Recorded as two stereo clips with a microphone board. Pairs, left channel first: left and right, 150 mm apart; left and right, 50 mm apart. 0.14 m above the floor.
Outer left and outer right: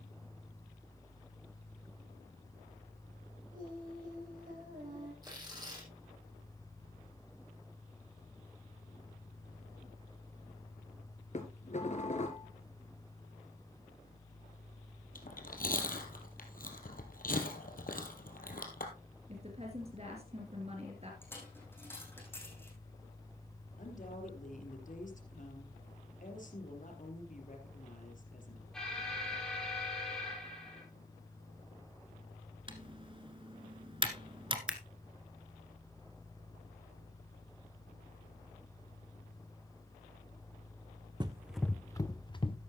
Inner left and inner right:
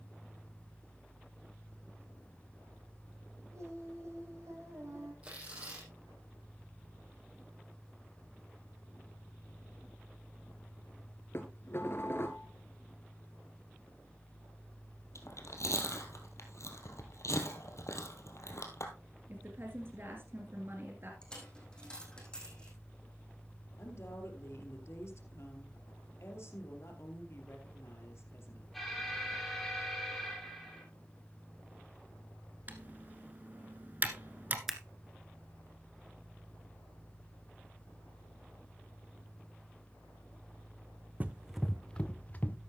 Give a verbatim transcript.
If the peasant had asked him for money at that point. Undoubtedly, in the days to come, Ellison will not only be recognized as an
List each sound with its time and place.
3.5 s singing: 70° right (ahead or behind), 7 m
5.2 s tearing paper: 25° right (ahead or behind), 6 m
11.3 s dishes clattering: 50° left (ahead or behind), 1.6 m
15.2 s chewing: 70° left (ahead or behind), 1.8 m
19.3 s a woman speaking: 45° right (ahead or behind), 2.5 m
21.2 s a dropped coin: 15° left (ahead or behind), 4 m
23.8 s a woman speaking: 60° left (ahead or behind), 3 m
28.7 s an alarm: 5° left (ahead or behind), 4.5 m
32.7 s typing on a keyboard: 35° right (ahead or behind), 1.4 m
34.7 s scissors: 5° right (ahead or behind), 1.4 m
41.2 s running footsteps: 30° right (ahead or behind), 0.6 m; by 42.6 s 35° left (ahead or behind), 1.3 m